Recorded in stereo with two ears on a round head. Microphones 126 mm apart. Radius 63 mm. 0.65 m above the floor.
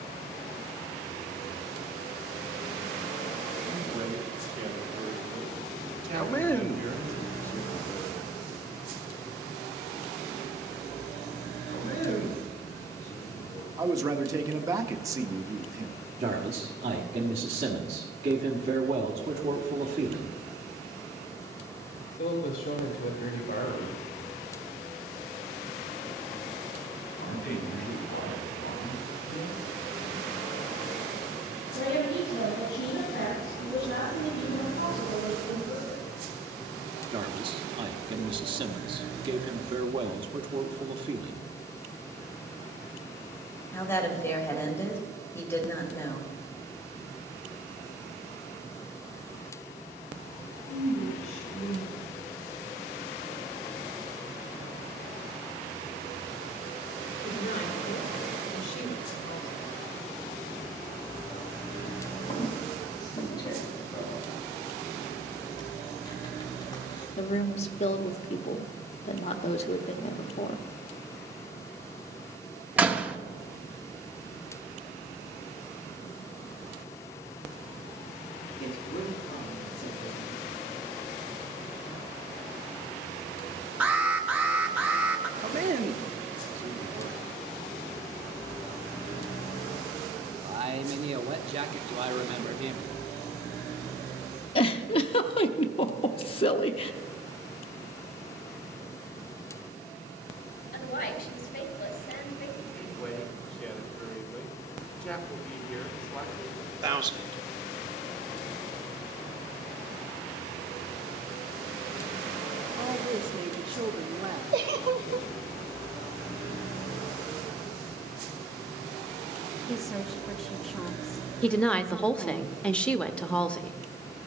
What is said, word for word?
Come in. Come in. I was rather taken aback at seeing you with him. Jarvis, Ike, and Missus Simmons gave him farewells which were full of feeling. Philip was shown into a dirty parlor. Aren't they usually quiet? Graham detailed the chain of facts which last made it even possible to think further. Jarvis, Ike, and Missus Simmons gave him farewells which were full of feeling. How that affair had ended, he did not know. The room was filled with people, but not those who had been there before. It will come, said Come in! By many a wet jacket do I remember him. I know, silly. Unlike, she was faithless and faithful. Anyway, she added hurriedly, Jack will be here, it's likely. Thousand. All this made the children laugh. He searched for cheap shops. He denies the whole thing, and she went to Halsey.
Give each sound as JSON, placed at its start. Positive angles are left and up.
{"t": 3.7, "sound": "a man speaking", "side_deg": -40, "distance_m": 3.0}
{"t": 6.1, "sound": "a man speaking", "side_deg": 15, "distance_m": 1.2}
{"t": 11.7, "sound": "a man speaking", "side_deg": 55, "distance_m": 5.0}
{"t": 13.8, "sound": "a man speaking", "side_deg": -25, "distance_m": 1.1}
{"t": 16.2, "sound": "a man speaking", "side_deg": -45, "distance_m": 1.5}
{"t": 22.2, "sound": "a man speaking", "side_deg": 65, "distance_m": 1.4}
{"t": 27.2, "sound": "a man speaking", "side_deg": 75, "distance_m": 5.0}
{"t": 31.7, "sound": "a woman speaking", "side_deg": 80, "distance_m": 5.0}
{"t": 37.1, "sound": "a man speaking", "side_deg": -35, "distance_m": 1.0}
{"t": 43.7, "sound": "a woman speaking", "side_deg": 20, "distance_m": 3.0}
{"t": 50.7, "sound": "a woman speaking", "side_deg": 55, "distance_m": 4.0}
{"t": 57.2, "sound": "a woman speaking", "side_deg": 60, "distance_m": 1.8}
{"t": 62.3, "sound": "a squeak", "side_deg": 30, "distance_m": 3.0}
{"t": 67.2, "sound": "a woman speaking", "side_deg": 45, "distance_m": 0.8}
{"t": 72.8, "sound": "a door slam", "side_deg": -10, "distance_m": 0.9}
{"t": 78.6, "sound": "a man speaking", "side_deg": 45, "distance_m": 6.0}
{"t": 83.8, "sound": "an alarm", "side_deg": -10, "distance_m": 1.3}
{"t": 85.4, "sound": "a man speaking", "side_deg": -55, "distance_m": 0.8}
{"t": 90.4, "sound": "a man speaking", "side_deg": -40, "distance_m": 0.7}
{"t": 94.5, "sound": "a giggle", "side_deg": 40, "distance_m": 0.7}
{"t": 100.7, "sound": "a woman speaking", "side_deg": 75, "distance_m": 3.0}
{"t": 102.8, "sound": "a man speaking", "side_deg": 5, "distance_m": 1.7}
{"t": 106.8, "sound": "a man speaking", "side_deg": -30, "distance_m": 0.8}
{"t": 112.8, "sound": "a woman speaking", "side_deg": -35, "distance_m": 0.6}
{"t": 114.5, "sound": "a giggle", "side_deg": -70, "distance_m": 1.0}
{"t": 119.7, "sound": "a woman speaking", "side_deg": 0, "distance_m": 0.7}
{"t": 121.4, "sound": "a woman speaking", "side_deg": 5, "distance_m": 0.6}